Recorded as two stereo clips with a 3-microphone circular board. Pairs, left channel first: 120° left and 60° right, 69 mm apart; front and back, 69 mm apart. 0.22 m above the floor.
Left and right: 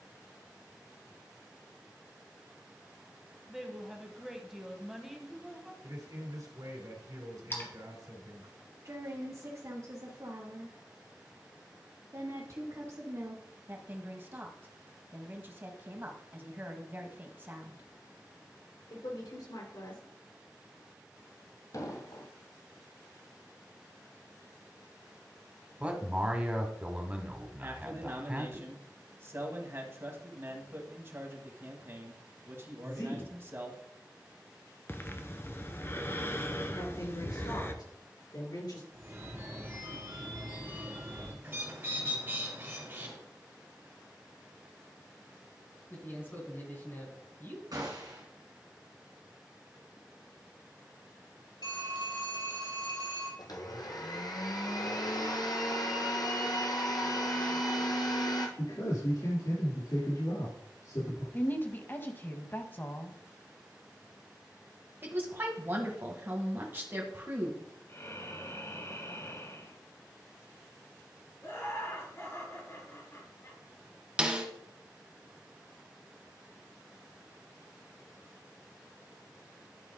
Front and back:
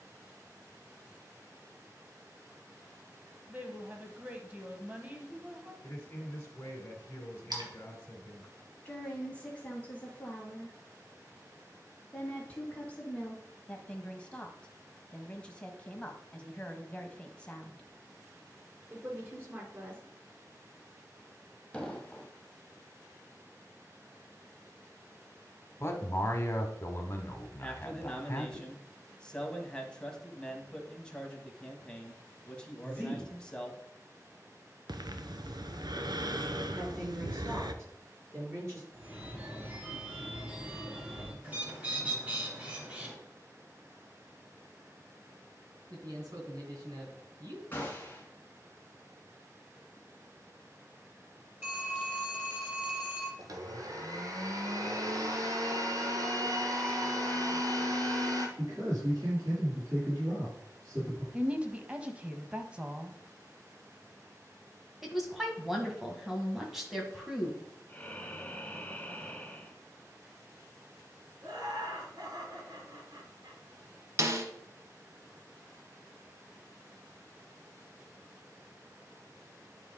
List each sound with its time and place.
3.5 s a woman speaking: 140° right, 1.4 m
5.8 s a man speaking: 50° right, 2.5 m
7.5 s a splash: straight behind, 2.5 m
8.8 s a woman speaking: 60° right, 2.0 m
13.7 s a woman speaking: 55° right, 1.0 m
18.9 s a woman speaking: 120° left, 3.5 m
21.7 s an explosion: 80° left, 1.4 m
25.8 s a man speaking: straight ahead, 1.3 m
27.6 s a man speaking: 70° right, 1.3 m
32.8 s a man speaking: 130° left, 3 m
34.9 s breathing: 175° left, 0.8 m
36.7 s a woman speaking: 130° left, 4.5 m
38.9 s a phone ringing: 110° right, 2.5 m
41.4 s a bird: 115° right, 3 m
45.9 s a man speaking: 175° left, 3 m
47.7 s a gunshot: 60° right, 1.8 m
51.6 s a phone ringing: 115° left, 3.5 m
53.4 s a blender: 145° left, 1.4 m
58.6 s a man speaking: 135° left, 5 m
61.3 s a woman speaking: 130° left, 1.0 m
65.0 s a woman speaking: 95° right, 1.3 m
67.9 s breathing: 70° left, 1.1 m
71.4 s laughter: 165° left, 3 m
74.2 s a snare drum: 135° right, 1.2 m